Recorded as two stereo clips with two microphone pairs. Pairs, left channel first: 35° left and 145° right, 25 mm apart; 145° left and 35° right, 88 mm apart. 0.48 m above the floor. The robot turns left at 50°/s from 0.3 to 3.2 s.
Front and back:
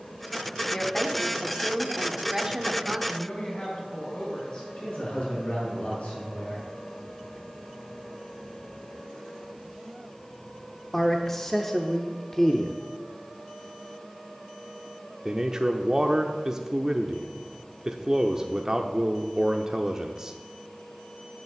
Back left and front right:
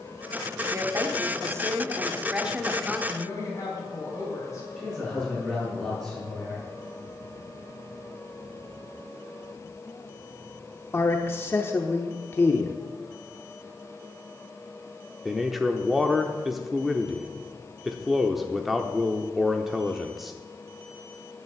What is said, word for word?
Their faces assumed an expression of confidence. You know you have to pour over it. She has a husband around the lot somewhere. Are excessively tedious. The nature of water is fluidity. It flows without will or intelligence.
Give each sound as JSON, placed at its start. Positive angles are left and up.
{"t": 0.7, "sound": "a woman speaking", "azimuth_deg": -10, "distance_m": 1.4}
{"t": 3.1, "sound": "a woman speaking", "azimuth_deg": 95, "distance_m": 4.5}
{"t": 4.8, "sound": "a man speaking", "azimuth_deg": 60, "distance_m": 6.5}
{"t": 10.9, "sound": "a man speaking", "azimuth_deg": 105, "distance_m": 0.8}
{"t": 15.2, "sound": "a man speaking", "azimuth_deg": -120, "distance_m": 0.7}